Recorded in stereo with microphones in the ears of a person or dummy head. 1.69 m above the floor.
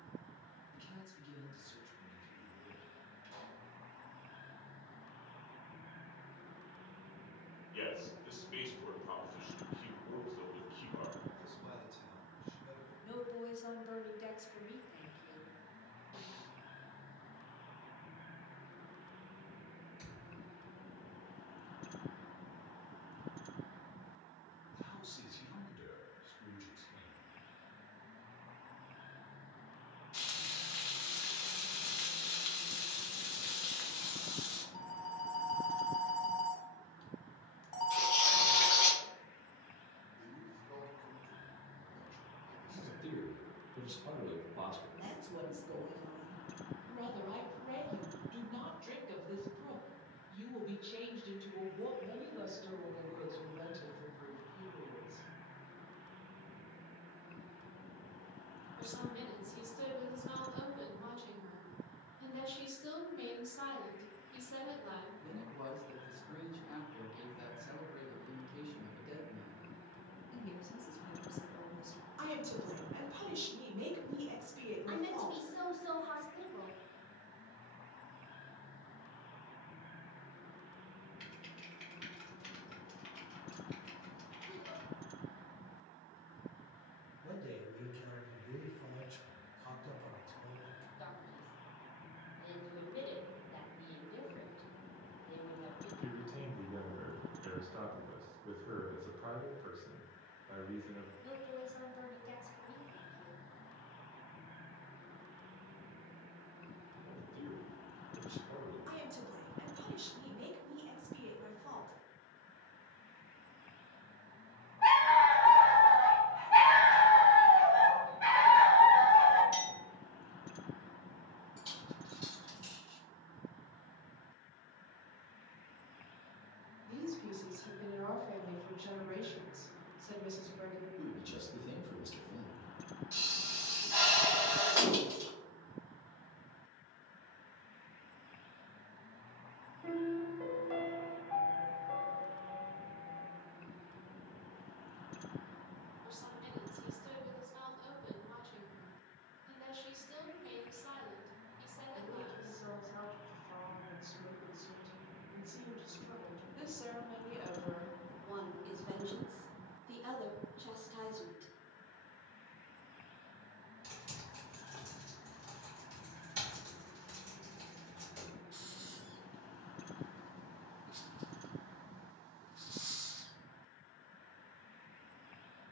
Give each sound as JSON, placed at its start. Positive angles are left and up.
{"t": 0.7, "sound": "a man speaking", "side_deg": -65, "distance_m": 1.4}
{"t": 3.2, "sound": "a pop", "side_deg": -65, "distance_m": 1.5}
{"t": 7.7, "sound": "a man speaking", "side_deg": 60, "distance_m": 0.8}
{"t": 11.4, "sound": "a man speaking", "side_deg": -80, "distance_m": 1.5}
{"t": 13.0, "sound": "a woman speaking", "side_deg": 45, "distance_m": 0.7}
{"t": 16.1, "sound": "a snare drum", "side_deg": -15, "distance_m": 1.7}
{"t": 20.0, "sound": "a thud", "side_deg": -20, "distance_m": 1.5}
{"t": 24.7, "sound": "a man speaking", "side_deg": 85, "distance_m": 0.6}
{"t": 30.1, "sound": "frying", "side_deg": 75, "distance_m": 0.6}
{"t": 34.7, "sound": "a phone ringing", "side_deg": 25, "distance_m": 0.9}
{"t": 37.9, "sound": "tearing paper", "side_deg": 50, "distance_m": 0.7}
{"t": 40.2, "sound": "a man speaking", "side_deg": 10, "distance_m": 0.7}
{"t": 42.6, "sound": "a man speaking", "side_deg": -50, "distance_m": 0.8}
{"t": 45.0, "sound": "a woman speaking", "side_deg": -45, "distance_m": 0.5}
{"t": 46.9, "sound": "a woman speaking", "side_deg": -50, "distance_m": 0.8}
{"t": 52.0, "sound": "a woman speaking", "side_deg": -15, "distance_m": 1.5}
{"t": 58.8, "sound": "a woman speaking", "side_deg": -65, "distance_m": 1.4}
{"t": 65.2, "sound": "a man speaking", "side_deg": -5, "distance_m": 0.9}
{"t": 70.3, "sound": "a woman speaking", "side_deg": 35, "distance_m": 0.9}
{"t": 72.2, "sound": "a woman speaking", "side_deg": -90, "distance_m": 1.2}
{"t": 74.9, "sound": "a woman speaking", "side_deg": -55, "distance_m": 0.7}
{"t": 81.2, "sound": "typing on a keyboard", "side_deg": 0, "distance_m": 1.0}
{"t": 84.5, "sound": "a giggle", "side_deg": -55, "distance_m": 1.7}
{"t": 87.2, "sound": "a man speaking", "side_deg": -85, "distance_m": 1.6}
{"t": 91.0, "sound": "a man speaking", "side_deg": 35, "distance_m": 0.8}
{"t": 96.0, "sound": "a man speaking", "side_deg": -40, "distance_m": 0.7}
{"t": 101.2, "sound": "a woman speaking", "side_deg": 60, "distance_m": 1.1}
{"t": 106.9, "sound": "a man speaking", "side_deg": -70, "distance_m": 1.5}
{"t": 108.9, "sound": "a woman speaking", "side_deg": -65, "distance_m": 1.0}
{"t": 114.8, "sound": "a dog barking", "side_deg": 10, "distance_m": 1.4}
{"t": 119.5, "sound": "a clink", "side_deg": -45, "distance_m": 1.6}
{"t": 121.6, "sound": "a dropped coin", "side_deg": -30, "distance_m": 1.4}
{"t": 126.8, "sound": "a woman speaking", "side_deg": -70, "distance_m": 1.2}
{"t": 131.0, "sound": "a man speaking", "side_deg": 60, "distance_m": 1.3}
{"t": 133.1, "sound": "a pop", "side_deg": -15, "distance_m": 0.7}
{"t": 139.8, "sound": "a piano", "side_deg": -5, "distance_m": 0.9}
{"t": 146.0, "sound": "a woman speaking", "side_deg": -25, "distance_m": 1.3}
{"t": 151.9, "sound": "a woman speaking", "side_deg": -80, "distance_m": 1.2}
{"t": 156.6, "sound": "a woman speaking", "side_deg": -5, "distance_m": 0.6}
{"t": 158.2, "sound": "a woman speaking", "side_deg": -10, "distance_m": 0.8}
{"t": 163.8, "sound": "typing on a keyboard", "side_deg": -40, "distance_m": 1.4}
{"t": 168.5, "sound": "a hiss", "side_deg": -60, "distance_m": 0.9}